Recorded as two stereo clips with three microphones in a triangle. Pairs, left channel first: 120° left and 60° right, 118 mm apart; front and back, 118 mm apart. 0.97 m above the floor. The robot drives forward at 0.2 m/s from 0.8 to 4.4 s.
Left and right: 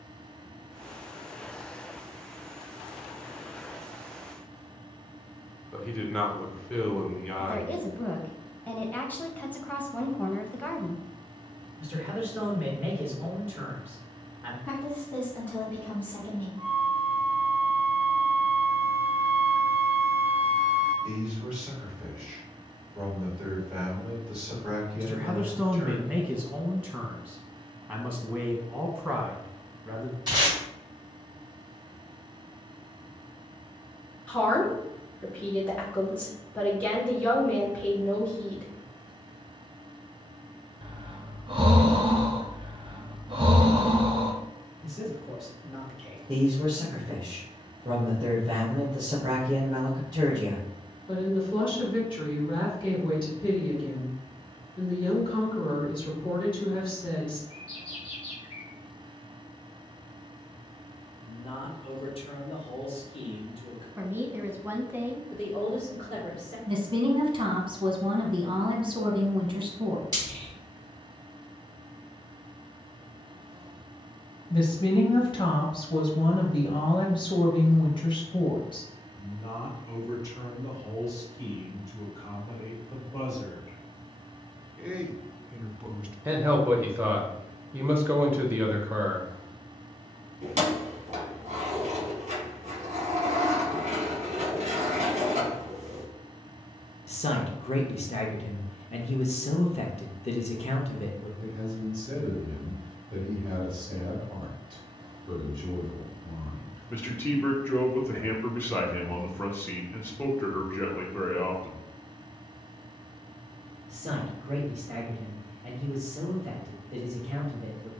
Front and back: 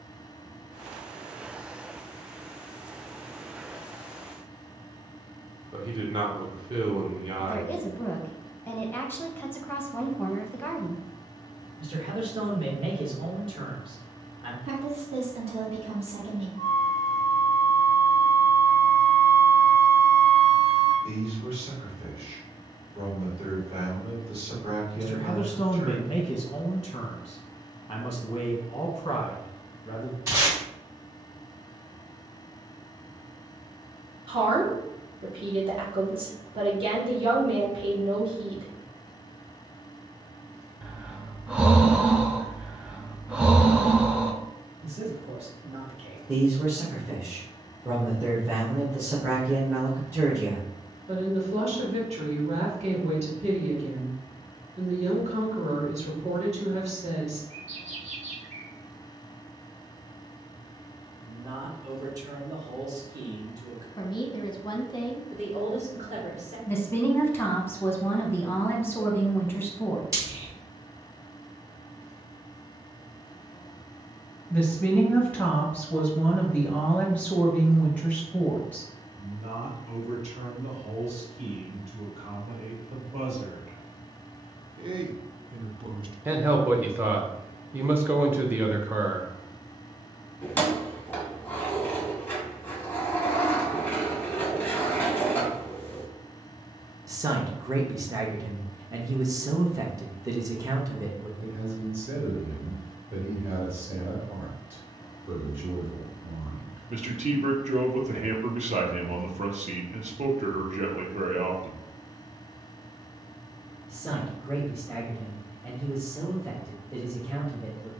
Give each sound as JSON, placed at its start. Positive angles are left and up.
{"t": 5.7, "sound": "a man speaking", "azimuth_deg": -165, "distance_m": 0.7}
{"t": 7.4, "sound": "a woman speaking", "azimuth_deg": 55, "distance_m": 0.5}
{"t": 11.8, "sound": "a man speaking", "azimuth_deg": -135, "distance_m": 1.3}
{"t": 14.6, "sound": "a woman speaking", "azimuth_deg": -170, "distance_m": 1.2}
{"t": 16.6, "sound": "a flute", "azimuth_deg": -145, "distance_m": 2.0}
{"t": 21.0, "sound": "a man speaking", "azimuth_deg": -140, "distance_m": 1.9}
{"t": 25.0, "sound": "a man speaking", "azimuth_deg": 35, "distance_m": 0.5}
{"t": 30.3, "sound": "tape being pulled", "azimuth_deg": -115, "distance_m": 1.4}
{"t": 34.3, "sound": "a woman speaking", "azimuth_deg": -165, "distance_m": 1.0}
{"t": 40.8, "sound": "breathing", "azimuth_deg": -100, "distance_m": 0.5}
{"t": 44.8, "sound": "a man speaking", "azimuth_deg": -145, "distance_m": 1.3}
{"t": 46.3, "sound": "a man speaking", "azimuth_deg": -110, "distance_m": 0.8}
{"t": 51.1, "sound": "a woman speaking", "azimuth_deg": 165, "distance_m": 1.4}
{"t": 57.5, "sound": "a bird", "azimuth_deg": 160, "distance_m": 1.1}
{"t": 61.2, "sound": "a man speaking", "azimuth_deg": 130, "distance_m": 0.9}
{"t": 64.0, "sound": "a woman speaking", "azimuth_deg": 0, "distance_m": 0.5}
{"t": 65.3, "sound": "a woman speaking", "azimuth_deg": 160, "distance_m": 1.4}
{"t": 66.7, "sound": "a woman speaking", "azimuth_deg": -60, "distance_m": 0.7}
{"t": 70.1, "sound": "frying", "azimuth_deg": -115, "distance_m": 1.8}
{"t": 74.5, "sound": "a woman speaking", "azimuth_deg": 75, "distance_m": 0.6}
{"t": 79.2, "sound": "a man speaking", "azimuth_deg": 180, "distance_m": 1.6}
{"t": 84.8, "sound": "a man speaking", "azimuth_deg": -140, "distance_m": 0.5}
{"t": 86.2, "sound": "a man speaking", "azimuth_deg": -120, "distance_m": 0.6}
{"t": 90.4, "sound": "keys jangling", "azimuth_deg": -75, "distance_m": 0.7}
{"t": 97.1, "sound": "a man speaking", "azimuth_deg": 125, "distance_m": 0.6}
{"t": 101.4, "sound": "a man speaking", "azimuth_deg": -110, "distance_m": 1.5}
{"t": 106.9, "sound": "a man speaking", "azimuth_deg": -170, "distance_m": 0.7}
{"t": 113.9, "sound": "a man speaking", "azimuth_deg": -80, "distance_m": 1.6}